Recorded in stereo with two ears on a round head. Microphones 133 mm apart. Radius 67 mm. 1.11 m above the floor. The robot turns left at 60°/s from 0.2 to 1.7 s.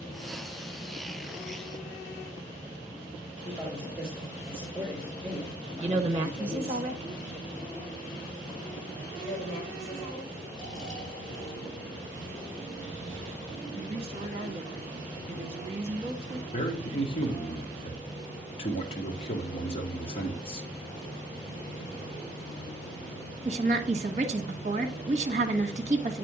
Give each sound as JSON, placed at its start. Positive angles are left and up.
{"t": 3.5, "sound": "a man speaking", "side_deg": 5, "distance_m": 2.5}
{"t": 5.8, "sound": "a woman speaking", "side_deg": -40, "distance_m": 0.7}
{"t": 9.2, "sound": "a woman speaking", "side_deg": 15, "distance_m": 5.5}
{"t": 10.5, "sound": "snoring", "side_deg": 5, "distance_m": 3.0}
{"t": 13.8, "sound": "a woman speaking", "side_deg": -40, "distance_m": 1.1}
{"t": 16.5, "sound": "a man speaking", "side_deg": 35, "distance_m": 1.2}
{"t": 23.4, "sound": "a woman speaking", "side_deg": -45, "distance_m": 1.0}